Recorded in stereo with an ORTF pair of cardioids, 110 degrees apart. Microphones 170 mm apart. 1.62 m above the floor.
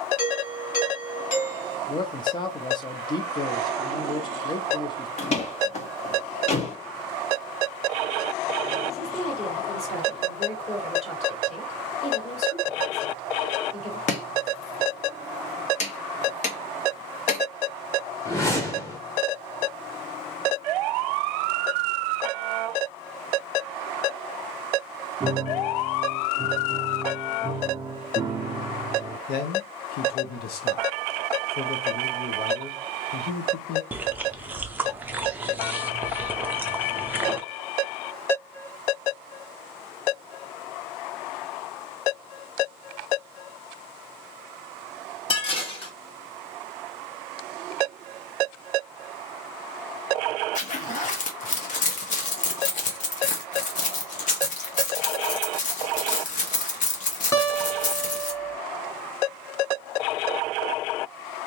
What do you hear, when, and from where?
0.2 s a doorbell: 55° left, 2.5 m
1.9 s a man speaking: 25° left, 0.8 m
5.2 s a door slam: 45° left, 1.5 m
8.9 s a woman speaking: 40° left, 2 m
14.1 s chopping: 45° left, 1.4 m
18.2 s a whoosh: 20° left, 1.3 m
25.2 s a piano: 25° right, 0.6 m
29.3 s a man speaking: 70° left, 1.0 m
33.9 s chewing: 10° right, 0.6 m
45.3 s dishes clattering: 35° left, 1.9 m
50.5 s a zipper: 50° left, 1.3 m
57.3 s a guitar: 20° left, 1.2 m